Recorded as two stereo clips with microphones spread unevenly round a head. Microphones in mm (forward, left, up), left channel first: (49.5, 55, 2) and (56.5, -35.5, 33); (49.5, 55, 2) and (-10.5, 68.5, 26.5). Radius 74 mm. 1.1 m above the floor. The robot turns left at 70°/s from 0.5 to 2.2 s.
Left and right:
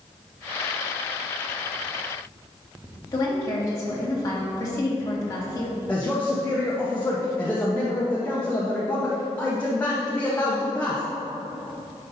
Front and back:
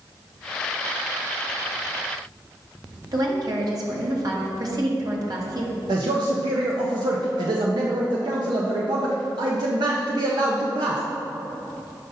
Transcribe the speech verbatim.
The wet carriages were in the file, proceeding toward the Bastille. As your superior officer and as a member of the Council of the Republic, I demand to be allowed to pass.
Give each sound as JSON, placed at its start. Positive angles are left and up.
{"t": 3.1, "sound": "a woman speaking", "azimuth_deg": 145, "distance_m": 1.5}
{"t": 5.9, "sound": "a man speaking", "azimuth_deg": 170, "distance_m": 0.7}